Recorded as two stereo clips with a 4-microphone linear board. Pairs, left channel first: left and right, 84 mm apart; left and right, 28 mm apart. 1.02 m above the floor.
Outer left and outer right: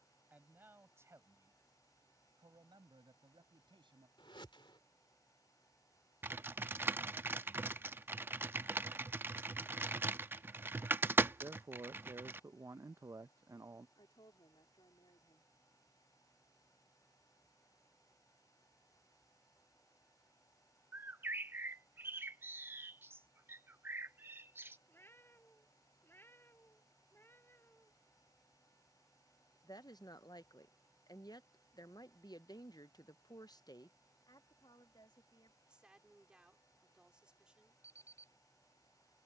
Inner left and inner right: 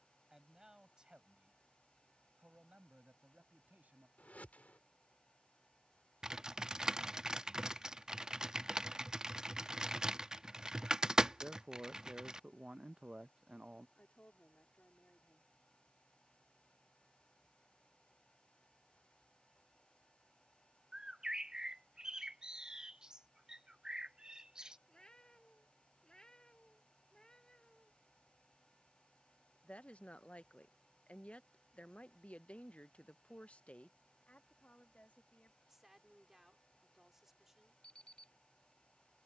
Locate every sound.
0.3 s a man speaking: 20° right (ahead or behind); by 4.1 s 75° right (ahead or behind)
4.2 s a whoosh: 70° left (ahead or behind)
6.2 s typing on a keyboard: 25° right (ahead or behind)
11.4 s a man speaking: 40° right (ahead or behind)
14.0 s a woman speaking: 80° left
20.9 s a bird: 25° right (ahead or behind)
24.9 s a cat meowing: 25° left (ahead or behind)
29.6 s a woman speaking: 50° left (ahead or behind)
34.3 s a woman speaking: 60° left (ahead or behind)
35.6 s a woman speaking: 10° right (ahead or behind)
37.8 s an alarm clock: 40° left (ahead or behind)